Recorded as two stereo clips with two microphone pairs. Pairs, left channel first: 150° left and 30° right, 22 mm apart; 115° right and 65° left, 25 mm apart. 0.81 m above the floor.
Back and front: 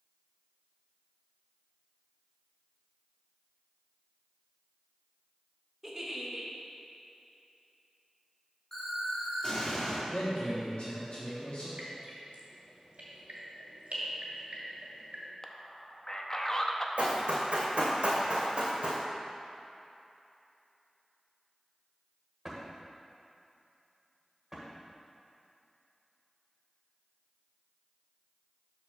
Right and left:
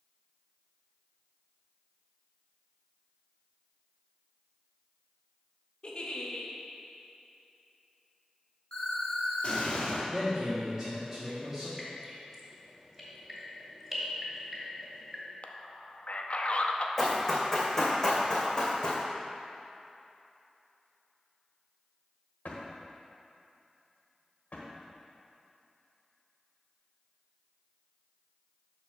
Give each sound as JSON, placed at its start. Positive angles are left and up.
{"t": 5.8, "sound": "a giggle", "azimuth_deg": -95, "distance_m": 0.9}
{"t": 8.7, "sound": "an explosion", "azimuth_deg": -150, "distance_m": 2.0}
{"t": 10.1, "sound": "a man speaking", "azimuth_deg": 130, "distance_m": 1.4}
{"t": 11.8, "sound": "dripping", "azimuth_deg": -15, "distance_m": 2.5}
{"t": 15.4, "sound": "a man speaking", "azimuth_deg": -145, "distance_m": 0.7}
{"t": 17.0, "sound": "running footsteps", "azimuth_deg": -35, "distance_m": 2.5}
{"t": 22.4, "sound": "a drawer", "azimuth_deg": -105, "distance_m": 1.3}